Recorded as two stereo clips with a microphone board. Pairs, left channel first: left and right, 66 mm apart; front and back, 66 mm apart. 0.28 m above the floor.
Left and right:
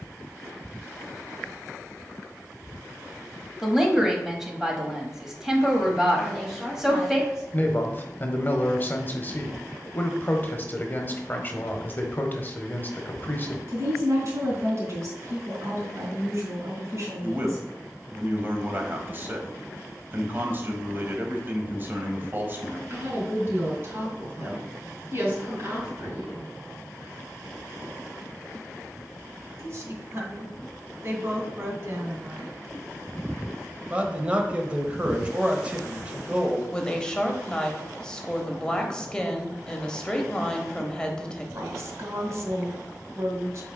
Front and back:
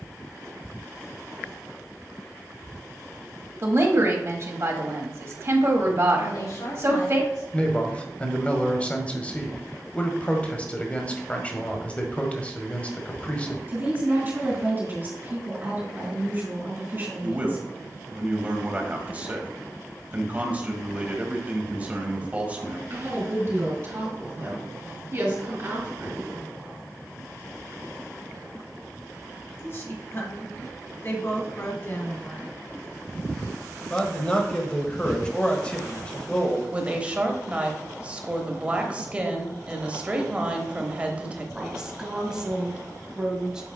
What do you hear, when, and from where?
3.6 s a woman speaking: 165° right, 1.2 m
6.2 s a woman speaking: 5° right, 3.5 m
7.5 s a man speaking: 55° left, 1.0 m
13.7 s a woman speaking: 125° right, 3.5 m
17.2 s a man speaking: 125° right, 1.4 m
22.9 s a woman speaking: 130° right, 3 m
29.6 s a woman speaking: 50° right, 1.8 m
33.9 s a man speaking: 50° right, 1.0 m
36.7 s a woman speaking: 145° left, 1.0 m
41.5 s a woman speaking: 105° right, 1.6 m